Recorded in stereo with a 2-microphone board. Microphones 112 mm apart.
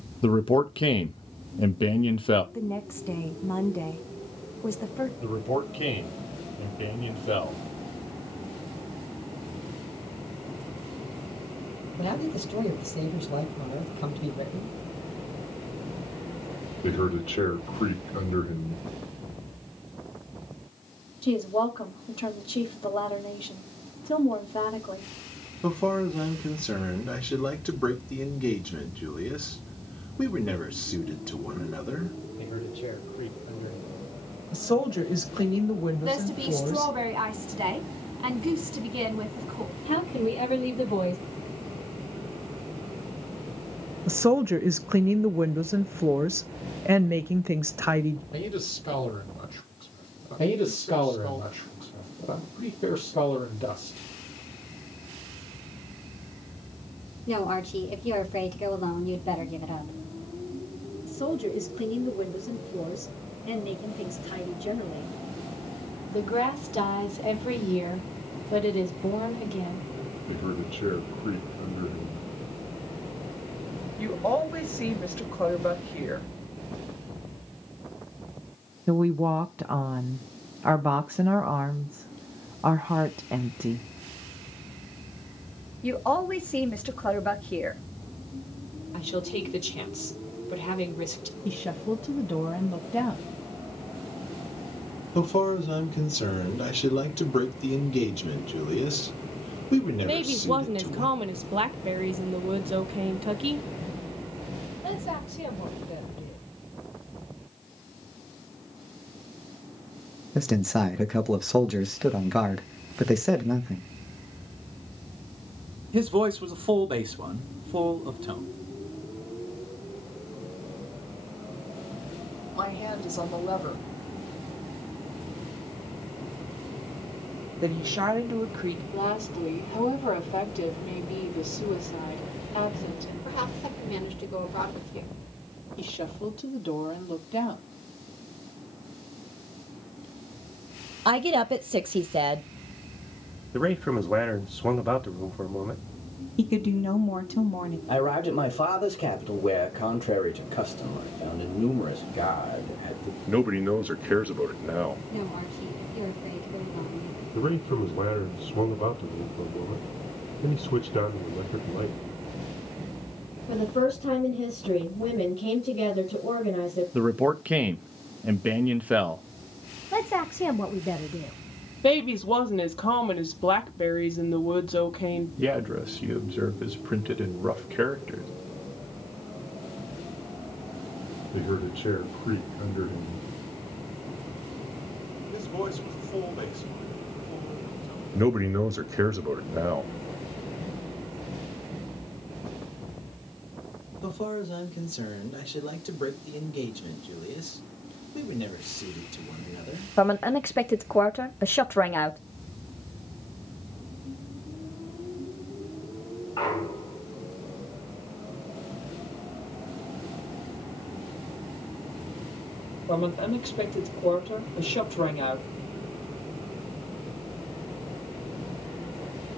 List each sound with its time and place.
0.2 s a man speaking: 50° left (ahead or behind), 0.7 m
2.5 s a woman speaking: 20° left (ahead or behind), 0.9 m
5.2 s a man speaking: 80° left, 5.5 m
12.0 s a man speaking: 70° left (ahead or behind), 6.5 m
16.8 s a man speaking: 80° left, 3.5 m
21.2 s a woman speaking: 50° left (ahead or behind), 2.5 m
25.6 s a man speaking: 10° left (ahead or behind), 1.4 m
32.4 s a man speaking: 80° left, 6.5 m
34.5 s a woman speaking: 45° left (ahead or behind), 2 m
36.0 s a woman speaking: 50° right (ahead or behind), 1.7 m
39.9 s a woman speaking: 85° left, 6 m
44.1 s a woman speaking: 20° right (ahead or behind), 0.5 m
48.3 s a man speaking: 55° left (ahead or behind), 3.5 m
50.4 s a man speaking: 70° left (ahead or behind), 2.5 m
57.3 s a woman speaking: 75° left (ahead or behind), 2 m
61.0 s a woman speaking: 80° left, 5 m
66.1 s a woman speaking: 85° left, 2.5 m
70.3 s a man speaking: 75° left (ahead or behind), 4.5 m
74.0 s a woman speaking: 15° left (ahead or behind), 1.6 m
78.9 s a woman speaking: 15° right (ahead or behind), 0.6 m
85.8 s a woman speaking: 10° left (ahead or behind), 1.2 m
88.9 s a woman speaking: 85° left, 2.5 m
91.5 s a woman speaking: 20° left (ahead or behind), 1.0 m
95.2 s a man speaking: 75° left (ahead or behind), 2.5 m
100.1 s a woman speaking: 60° right (ahead or behind), 0.8 m
104.8 s a woman speaking: 70° left (ahead or behind), 3.5 m
110.3 s a man speaking: 5° right (ahead or behind), 1.0 m
115.9 s a man speaking: 55° right (ahead or behind), 1.0 m
122.5 s a woman speaking: 55° left (ahead or behind), 3 m
127.6 s a woman speaking: 40° right (ahead or behind), 1.1 m
128.9 s a woman speaking: 85° left, 6.5 m
133.2 s a woman speaking: 70° left (ahead or behind), 3.5 m
135.8 s a woman speaking: 60° left (ahead or behind), 2.5 m
141.1 s a woman speaking: 50° right (ahead or behind), 0.5 m
143.5 s a man speaking: centre (ahead or behind), 0.9 m
146.4 s a woman speaking: 70° left (ahead or behind), 1.0 m
147.9 s a man speaking: 80° left, 4.5 m
153.3 s a man speaking: 15° right (ahead or behind), 1.1 m
155.1 s a woman speaking: 80° left, 6 m
157.3 s a man speaking: 80° left, 5.5 m
163.5 s a woman speaking: 75° left (ahead or behind), 4 m
166.9 s a man speaking: 15° right (ahead or behind), 0.8 m
169.9 s a woman speaking: 20° left (ahead or behind), 0.6 m
171.8 s a woman speaking: 50° left (ahead or behind), 1.1 m
175.4 s a man speaking: 15° right (ahead or behind), 1.0 m
181.3 s a man speaking: 70° left (ahead or behind), 3.5 m
185.3 s a man speaking: 60° left (ahead or behind), 2.5 m
188.2 s a man speaking: 30° right (ahead or behind), 0.9 m
194.0 s a man speaking: 65° left (ahead or behind), 3 m
200.0 s a woman speaking: 20° left (ahead or behind), 0.7 m
206.4 s a clunk: 45° left (ahead or behind), 2 m
212.9 s a woman speaking: 80° left, 4.5 m